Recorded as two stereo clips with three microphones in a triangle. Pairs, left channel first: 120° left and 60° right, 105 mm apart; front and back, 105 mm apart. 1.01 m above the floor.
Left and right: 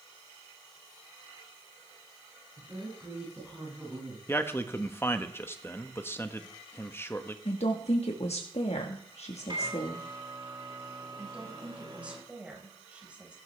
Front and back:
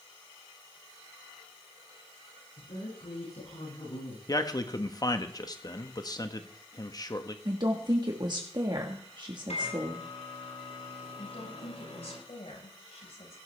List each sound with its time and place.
2.6 s a woman speaking: 10° left, 8 m; by 4.2 s 15° left, 6.5 m
4.3 s a man speaking: 50° left, 1.2 m
7.5 s a woman speaking: 135° left, 1.5 m
9.5 s a microwave: 15° right, 4.5 m
11.2 s a woman speaking: 20° left, 4.5 m